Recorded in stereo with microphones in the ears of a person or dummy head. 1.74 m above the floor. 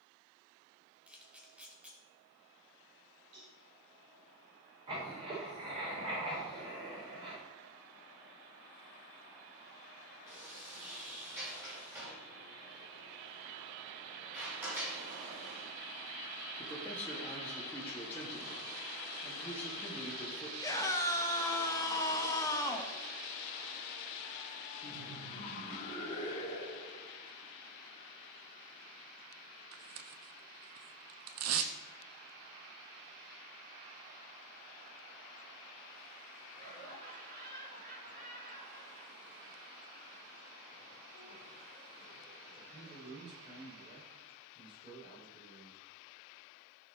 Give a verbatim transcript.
The professor eyes the creature attentively and puts his finger into the foot. The room's trying to get and throw out the room.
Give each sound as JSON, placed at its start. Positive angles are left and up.
{"t": 1.1, "sound": "a camera shutter", "side_deg": -5, "distance_m": 3.0}
{"t": 3.3, "sound": "a cowbell", "side_deg": -35, "distance_m": 6.5}
{"t": 4.9, "sound": "writing", "side_deg": -25, "distance_m": 7.0}
{"t": 10.3, "sound": "a sliding door", "side_deg": -15, "distance_m": 6.5}
{"t": 16.6, "sound": "a man speaking", "side_deg": 10, "distance_m": 3.5}
{"t": 20.6, "sound": "a scream", "side_deg": 20, "distance_m": 1.8}
{"t": 24.8, "sound": "laughter", "side_deg": 20, "distance_m": 3.5}
{"t": 29.7, "sound": "tearing paper", "side_deg": -75, "distance_m": 1.1}
{"t": 36.5, "sound": "laughter", "side_deg": -50, "distance_m": 8.0}
{"t": 42.5, "sound": "a man speaking", "side_deg": -30, "distance_m": 8.5}